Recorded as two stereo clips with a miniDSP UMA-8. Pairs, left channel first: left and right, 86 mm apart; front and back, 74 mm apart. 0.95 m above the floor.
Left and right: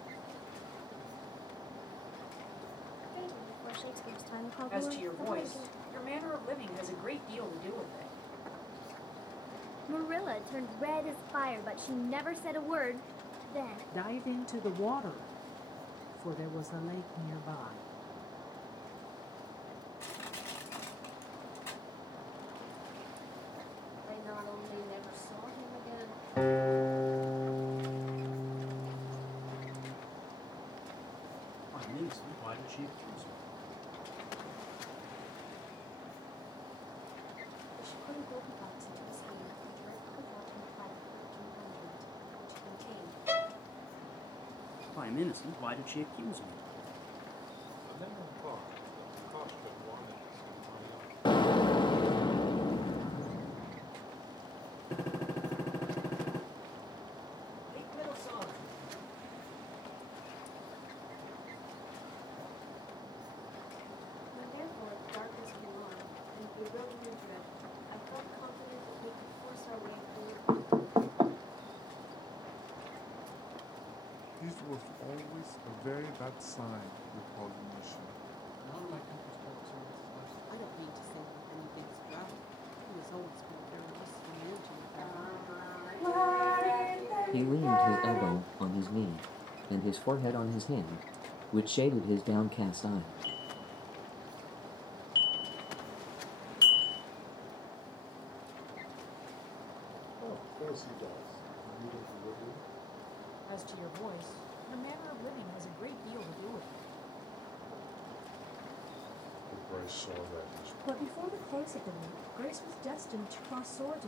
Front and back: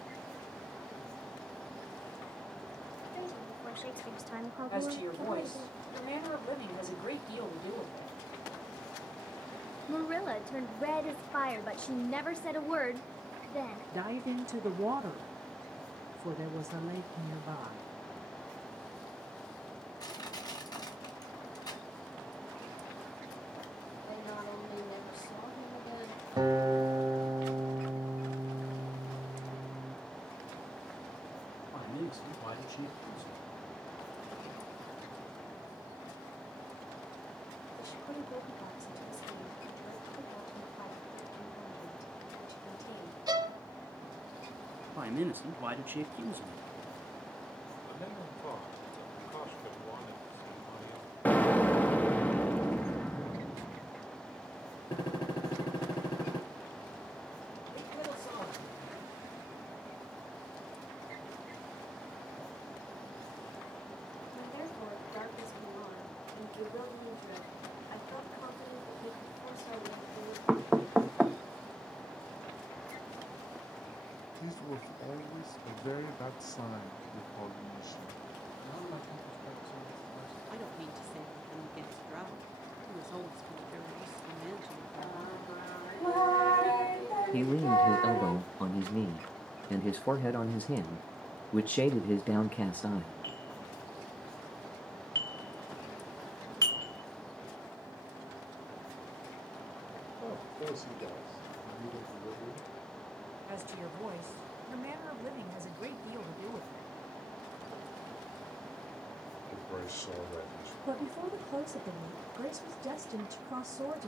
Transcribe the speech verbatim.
Shakespeare's time, as to your voice, your manner of living has a great deal to do with it. Marilla turned red as fire, but she never said a word. Then dive into the water, for there was a lake nearby. I not only never saw him again. Why, Lucy, why did she accuse me? She put a gold box into his hand and left the bottom pipe to contain. Why, I'm innocent. Why did she accuse me? This was always a very bad sign, replied Lucy. I don't mean to say anything against Ralph. He was always been a very useful man to me. He leaned his elbow on his knee, and his forehead on his hand, which shaded his downcast eye. Oh, of course he does. As to your voice, your manner of living has a great deal to do with it. Grace saw that. But before the close of the week, Grace was destined to cross swords with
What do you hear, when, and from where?
3.1 s a woman speaking: 50° left, 2 m; by 5.7 s 155° right, 1.9 m
4.7 s a woman speaking: 20° left, 4 m
9.9 s a woman speaking: 50° right, 0.7 m
13.9 s a woman speaking: 140° left, 0.9 m
20.0 s crushing: 30° left, 2.5 m
24.0 s a woman speaking: 25° right, 1.8 m
26.4 s a guitar: 165° left, 1.3 m
31.7 s a man speaking: 35° left, 4 m
37.8 s a woman speaking: 40° left, 4 m
43.3 s a violin: 150° right, 1.0 m
45.0 s a man speaking: 135° left, 0.9 m
47.9 s a man speaking: 55° right, 1.6 m
51.2 s an explosion: 70° left, 0.9 m
54.9 s a gunshot: 30° left, 4.5 m
57.7 s a man speaking: 35° left, 4 m
64.3 s a woman speaking: 50° left, 3 m
70.5 s knocking: 95° right, 0.7 m
74.4 s a man speaking: 35° left, 0.9 m
78.6 s a man speaking: 10° left, 3.5 m
80.5 s a woman speaking: 100° left, 1.0 m
85.0 s singing: 20° left, 3 m
87.3 s a man speaking: 70° left, 0.7 m
93.2 s a bell: 50° left, 1.9 m
100.2 s a man speaking: 70° left, 1.3 m
103.5 s a woman speaking: 125° left, 1.0 m
109.5 s a man speaking: 50° left, 2 m
110.9 s a woman speaking: 145° right, 1.1 m